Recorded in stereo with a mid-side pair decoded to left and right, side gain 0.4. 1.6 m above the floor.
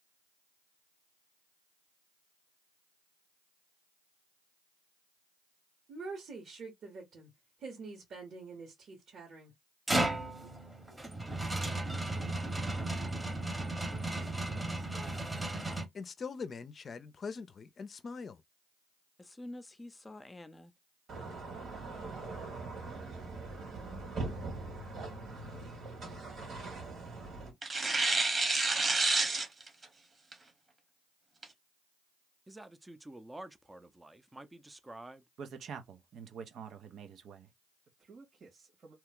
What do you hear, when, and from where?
5.9 s a woman speaking: 65° right, 1.7 m
9.9 s a rattle: 15° right, 1.1 m
15.9 s a man speaking: 45° left, 0.5 m
19.2 s a woman speaking: 20° left, 0.6 m
21.1 s a door slam: 60° right, 2.0 m
27.6 s tearing paper: 35° right, 1.3 m
32.5 s a man speaking: 15° right, 0.6 m
35.4 s a man speaking: 70° right, 0.8 m
37.9 s a man speaking: 55° right, 1.6 m